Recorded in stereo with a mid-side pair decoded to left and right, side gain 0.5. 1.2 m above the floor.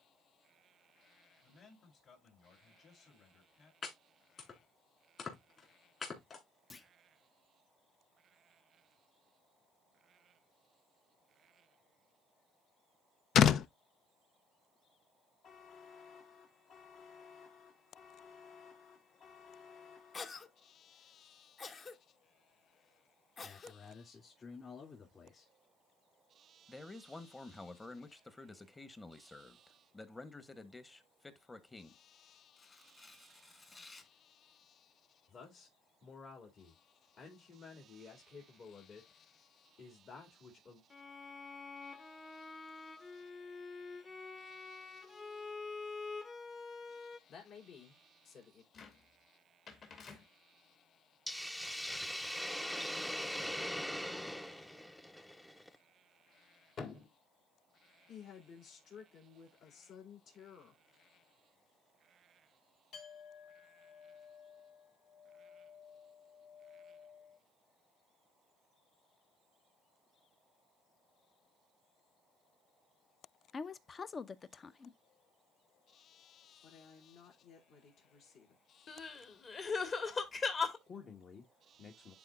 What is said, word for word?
The man from Scotland Yard had just surrendered captive. Apparatus is strewn all over the place. There is one form, however, in which the fruit is occasionally served, that renders it a dish fit for a king. Thus, morality, and humanity as capable of it, is that which... That may be, said the ignorant. He had been stricken with a sudden terror. I was puzzled at the time. But I am not yet ready to receive it. Accordingly, next month.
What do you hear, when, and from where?
1.4 s a man speaking: 50° left, 4 m
3.8 s chopping: 40° left, 3.5 m
6.7 s a clunk: 25° left, 0.6 m
13.3 s a door slam: 60° left, 0.6 m
15.4 s a buzzer: 60° left, 2 m
20.1 s a cough: 35° left, 1.1 m
23.4 s a man speaking: 35° left, 2.5 m
26.7 s a man speaking: 15° left, 1.2 m
32.6 s tearing paper: 25° left, 1.6 m
35.3 s a man speaking: 50° left, 2 m
40.9 s a violin: 30° left, 1.2 m
47.3 s a man speaking: 65° left, 4 m
48.7 s a cupboard door: 50° left, 2.5 m
51.3 s a hiss: straight ahead, 0.6 m
56.8 s a thud: 55° left, 1.7 m
58.1 s a woman speaking: 65° left, 3.5 m
62.9 s a clink: 65° left, 4 m
73.5 s a woman speaking: 35° left, 0.7 m
76.6 s a woman speaking: 65° left, 4 m
78.9 s crying: 40° left, 1.6 m
80.9 s a man speaking: 45° left, 1.3 m